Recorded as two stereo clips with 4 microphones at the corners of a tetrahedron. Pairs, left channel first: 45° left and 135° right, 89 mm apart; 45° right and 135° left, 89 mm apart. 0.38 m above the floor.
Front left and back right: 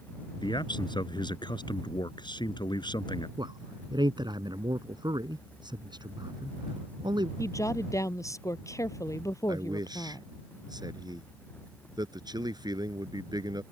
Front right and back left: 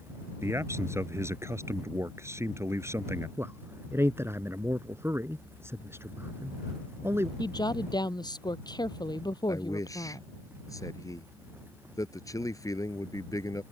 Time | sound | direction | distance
0.4 | a man speaking | 75° left | ?
3.4 | a man speaking | 165° right | ?
7.4 | a woman speaking | 5° right | ?
9.5 | a man speaking | 95° right | ?